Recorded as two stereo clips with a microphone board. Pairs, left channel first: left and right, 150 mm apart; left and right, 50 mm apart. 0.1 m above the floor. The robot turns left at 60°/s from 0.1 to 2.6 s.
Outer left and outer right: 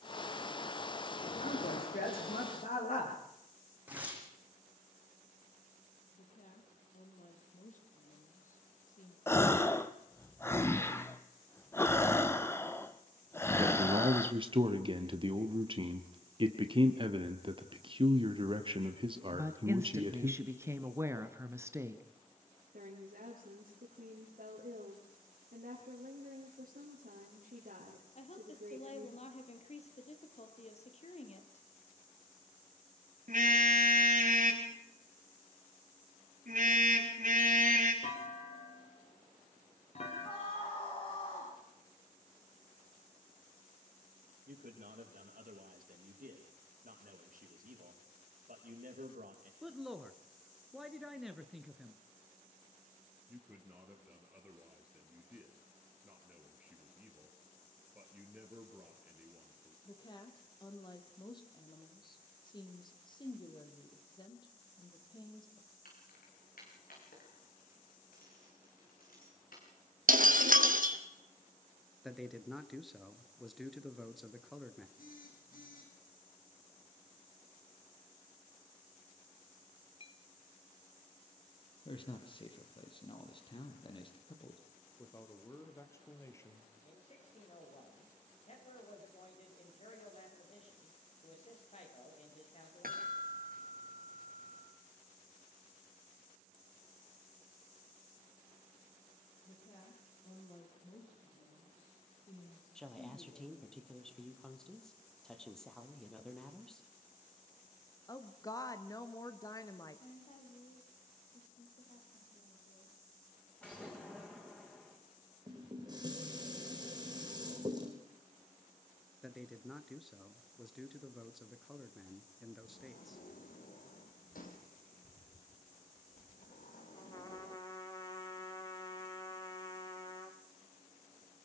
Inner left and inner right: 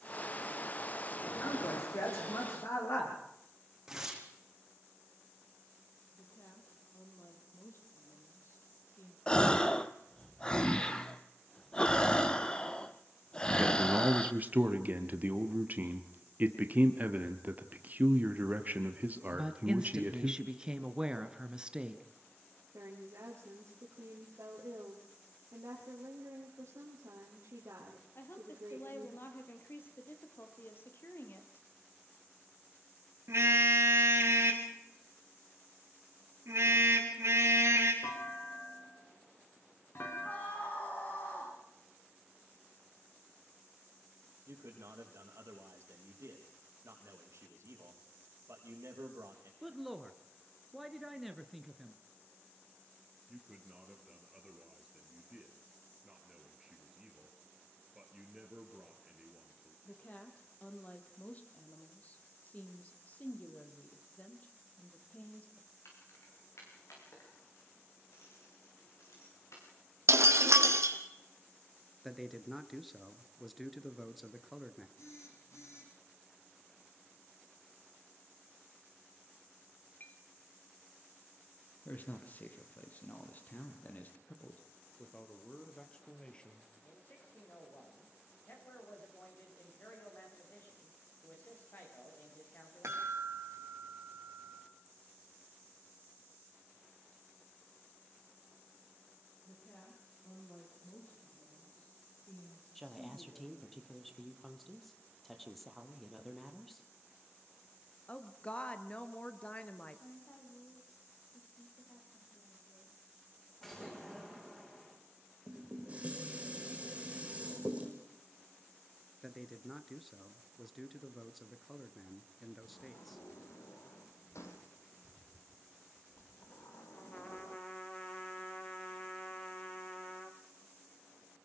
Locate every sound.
1.4 s a man speaking: 130° left, 9 m; by 3.1 s 60° left, 9 m
3.9 s tearing paper: 10° right (ahead or behind), 3.5 m
6.2 s a woman speaking: 60° left (ahead or behind), 4 m
9.3 s a gasp: 15° left (ahead or behind), 1.1 m
13.6 s a man speaking: 35° right (ahead or behind), 1.8 m
19.3 s a woman speaking: 20° right (ahead or behind), 1.4 m
22.7 s a woman speaking: 70° right (ahead or behind), 4.5 m
28.1 s a woman speaking: 50° left (ahead or behind), 3 m
33.3 s a car horn: 60° right (ahead or behind), 4 m
38.0 s a clunk: 50° left (ahead or behind), 7 m
40.2 s a scream: 35° left (ahead or behind), 6.5 m
44.5 s a man speaking: 70° right (ahead or behind), 4.5 m
49.6 s a man speaking: centre (ahead or behind), 1.3 m
53.3 s a man speaking: 10° right (ahead or behind), 2 m
59.9 s a woman speaking: 30° left (ahead or behind), 3.5 m
65.8 s keys jangling: 75° left (ahead or behind), 8 m
70.1 s breaking glass: 70° right (ahead or behind), 2 m
72.0 s a man speaking: centre (ahead or behind), 1.3 m
75.0 s a phone buzzing: 70° left (ahead or behind), 6 m
80.0 s a clink: 40° left (ahead or behind), 1.6 m
81.8 s a man speaking: 35° left (ahead or behind), 2.5 m
85.0 s a man speaking: 20° left (ahead or behind), 2.5 m
86.8 s a man speaking: 45° left (ahead or behind), 8 m
92.8 s a chime: 75° right (ahead or behind), 4 m
99.5 s a woman speaking: 40° left (ahead or behind), 6 m
102.8 s a woman speaking: 5° left (ahead or behind), 3 m
108.1 s a woman speaking: 25° left (ahead or behind), 1.5 m
110.0 s a woman speaking: 50° left (ahead or behind), 8 m
113.6 s an explosion: 10° left (ahead or behind), 6 m
115.5 s dishes clattering: 25° right (ahead or behind), 4.5 m
119.2 s a man speaking: centre (ahead or behind), 1.3 m
122.6 s a sliding door: 70° left (ahead or behind), 3 m
126.9 s a trumpet: 25° left (ahead or behind), 3.5 m